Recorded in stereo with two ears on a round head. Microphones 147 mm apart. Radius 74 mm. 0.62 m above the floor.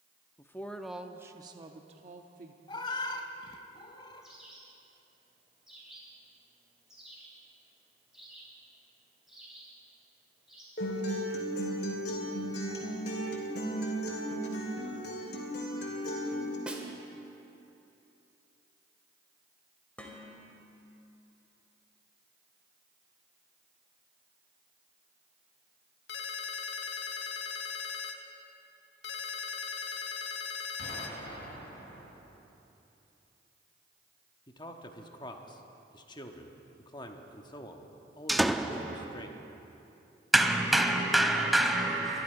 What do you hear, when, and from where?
0.4 s a woman speaking: 15° left (ahead or behind), 0.8 m; by 2.6 s 55° right (ahead or behind), 1.0 m
2.7 s a cat meowing: 30° left (ahead or behind), 1.1 m
4.2 s a bird: 5° right (ahead or behind), 5 m
10.8 s a guitar: 65° left (ahead or behind), 2.5 m
16.7 s a snare drum: 5° right (ahead or behind), 1.6 m
20.0 s dishes clattering: 10° left (ahead or behind), 2 m
26.1 s a ringtone: 70° left (ahead or behind), 1.1 m
30.8 s an explosion: 60° left (ahead or behind), 4.5 m
34.5 s a man speaking: 25° left (ahead or behind), 1.1 m
38.3 s a door slam: centre (ahead or behind), 0.5 m
40.3 s hammering: centre (ahead or behind), 0.9 m